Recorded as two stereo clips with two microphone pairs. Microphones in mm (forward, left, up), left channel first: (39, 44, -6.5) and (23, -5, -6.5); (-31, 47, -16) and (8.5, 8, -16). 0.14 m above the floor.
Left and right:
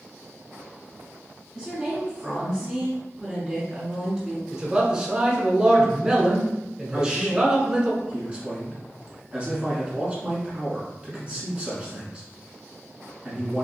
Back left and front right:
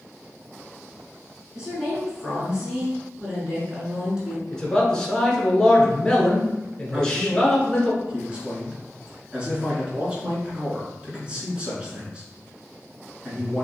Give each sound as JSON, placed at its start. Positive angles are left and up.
{"t": 1.6, "sound": "a woman speaking", "azimuth_deg": -85, "distance_m": 1.4}
{"t": 4.5, "sound": "a man speaking", "azimuth_deg": -165, "distance_m": 1.1}
{"t": 6.9, "sound": "a man speaking", "azimuth_deg": -85, "distance_m": 1.4}